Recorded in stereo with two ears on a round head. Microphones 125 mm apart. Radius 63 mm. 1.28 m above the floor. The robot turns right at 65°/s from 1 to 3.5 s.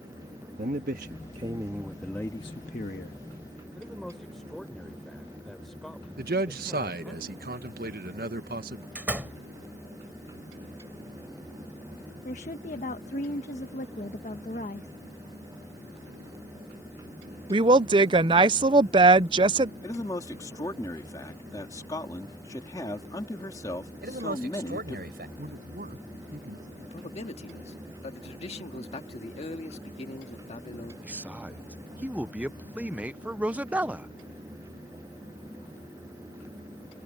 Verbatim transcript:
Then the bishop came in with the Lady Superior. What is the most extraordinary fact that spoke? The judge sighed as he contemplated another possibility. There should be about three inches of liquid above the rice. We will dig a nice little bed just at... It is the most extraordinary fact that Scotland should have unto herself... It is the most extraordinary fact. Of entities, that the tradition goes back to the earliest beginnings of Babylon. Besides, he will be a playmate for Rosabella.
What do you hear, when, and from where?
0.6 s a man speaking: 60° right; by 3.2 s 80° left
3.7 s a man speaking: 5° left (ahead or behind)
6.2 s a man speaking: 70° right (ahead or behind)
8.9 s a door slam: 10° right (ahead or behind)
12.2 s a woman speaking: 50° left (ahead or behind)
17.5 s a woman speaking: 35° right (ahead or behind)
19.8 s a man speaking: 25° left (ahead or behind)
24.0 s a man speaking: 75° right (ahead or behind)
25.4 s a man speaking: 60° right (ahead or behind)
26.8 s a man speaking: 50° left (ahead or behind)
31.0 s a man speaking: 10° right (ahead or behind)